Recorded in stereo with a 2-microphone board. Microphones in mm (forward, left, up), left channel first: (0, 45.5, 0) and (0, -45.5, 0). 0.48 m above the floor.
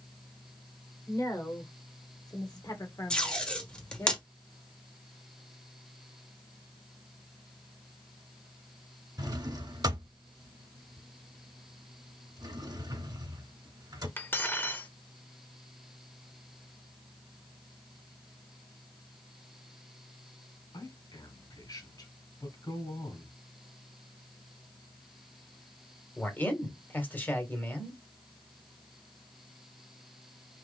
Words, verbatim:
No, said Missus Pepper firmly. There But go on. What in? Asked the Shaggy Man.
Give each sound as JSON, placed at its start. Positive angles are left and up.
{"t": 1.1, "sound": "a woman speaking", "side_deg": 40, "distance_m": 1.8}
{"t": 3.1, "sound": "tape being pulled", "side_deg": 10, "distance_m": 1.4}
{"t": 9.2, "sound": "a drawer", "side_deg": -50, "distance_m": 1.2}
{"t": 14.2, "sound": "cutlery clinking", "side_deg": 25, "distance_m": 0.7}
{"t": 20.7, "sound": "a man speaking", "side_deg": 50, "distance_m": 2.5}
{"t": 26.2, "sound": "a man speaking", "side_deg": 20, "distance_m": 1.6}